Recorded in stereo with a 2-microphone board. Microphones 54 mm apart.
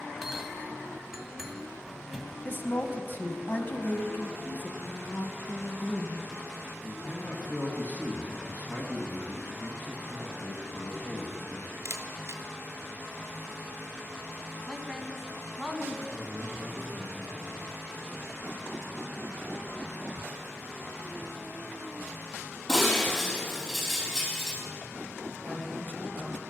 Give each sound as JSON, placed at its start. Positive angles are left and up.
{"t": 0.2, "sound": "a bell", "side_deg": -5, "distance_m": 1.1}
{"t": 2.5, "sound": "a woman speaking", "side_deg": 40, "distance_m": 1.2}
{"t": 6.8, "sound": "a man speaking", "side_deg": 30, "distance_m": 2.0}
{"t": 11.8, "sound": "a camera shutter", "side_deg": -65, "distance_m": 1.1}
{"t": 14.7, "sound": "a woman speaking", "side_deg": 10, "distance_m": 1.8}
{"t": 16.1, "sound": "a man speaking", "side_deg": 10, "distance_m": 4.0}
{"t": 22.7, "sound": "breaking glass", "side_deg": 5, "distance_m": 5.0}
{"t": 25.4, "sound": "a man speaking", "side_deg": 50, "distance_m": 4.0}